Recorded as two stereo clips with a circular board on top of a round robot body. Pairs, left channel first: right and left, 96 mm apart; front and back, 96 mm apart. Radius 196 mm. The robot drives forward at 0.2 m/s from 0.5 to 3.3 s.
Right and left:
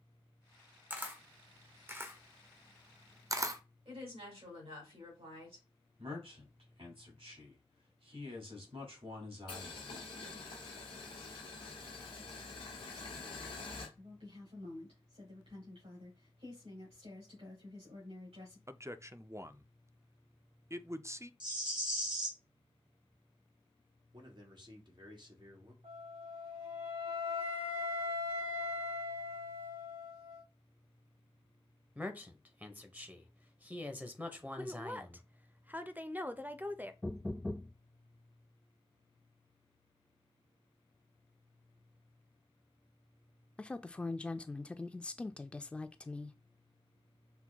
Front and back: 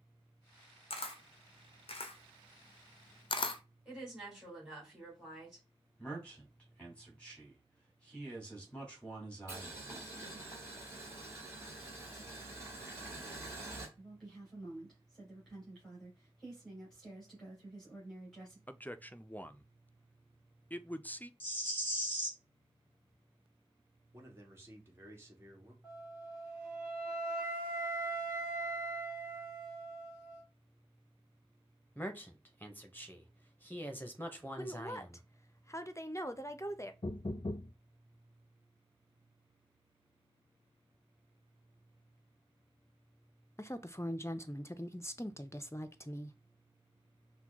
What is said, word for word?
"It is natural enough," he replied. "Merchant," answered she, "he is as much one as I am." "It won't be half a moment," said the repentant father, hastening upstairs to go through his ordinary dressing. Objection one. It would seem... One of them received a very severe wound. "Merchant," answered she, "he is as much one as I am." What? How do they know that I go there? I felt the foreign gentleman took an instinctive dislike to me.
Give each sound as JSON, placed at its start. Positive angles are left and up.
{"t": 0.9, "sound": "a camera shutter", "azimuth_deg": 15, "distance_m": 0.9}
{"t": 3.9, "sound": "a woman speaking", "azimuth_deg": 95, "distance_m": 3.5}
{"t": 6.0, "sound": "a man speaking", "azimuth_deg": 75, "distance_m": 2.5}
{"t": 9.5, "sound": "boiling", "azimuth_deg": -120, "distance_m": 1.0}
{"t": 14.0, "sound": "a woman speaking", "azimuth_deg": 85, "distance_m": 3.5}
{"t": 18.7, "sound": "a man speaking", "azimuth_deg": 55, "distance_m": 0.6}
{"t": 21.4, "sound": "a rattle", "azimuth_deg": 65, "distance_m": 2.0}
{"t": 24.1, "sound": "a man speaking", "azimuth_deg": 120, "distance_m": 1.6}
{"t": 25.8, "sound": "a flute", "azimuth_deg": 100, "distance_m": 2.0}
{"t": 31.9, "sound": "a man speaking", "azimuth_deg": 40, "distance_m": 1.1}
{"t": 34.6, "sound": "a woman speaking", "azimuth_deg": 30, "distance_m": 0.7}
{"t": 37.0, "sound": "knocking", "azimuth_deg": 0, "distance_m": 0.5}
{"t": 43.6, "sound": "a woman speaking", "azimuth_deg": -20, "distance_m": 0.5}